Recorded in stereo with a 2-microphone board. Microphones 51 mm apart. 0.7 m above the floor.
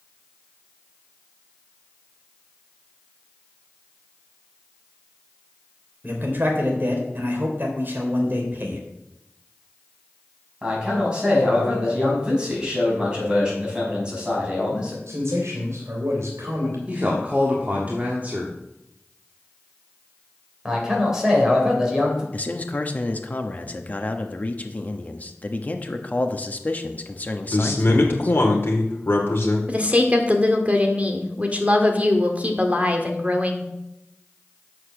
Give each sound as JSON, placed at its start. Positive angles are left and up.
{"t": 6.0, "sound": "a man speaking", "side_deg": -45, "distance_m": 3.0}
{"t": 10.6, "sound": "a man speaking", "side_deg": -20, "distance_m": 5.5}
{"t": 15.1, "sound": "a man speaking", "side_deg": -75, "distance_m": 3.0}
{"t": 16.9, "sound": "a woman speaking", "side_deg": -35, "distance_m": 1.5}
{"t": 20.6, "sound": "a man speaking", "side_deg": -10, "distance_m": 3.5}
{"t": 22.3, "sound": "a man speaking", "side_deg": 35, "distance_m": 1.1}
{"t": 27.5, "sound": "a man speaking", "side_deg": 50, "distance_m": 1.6}
{"t": 29.7, "sound": "a woman speaking", "side_deg": -30, "distance_m": 1.7}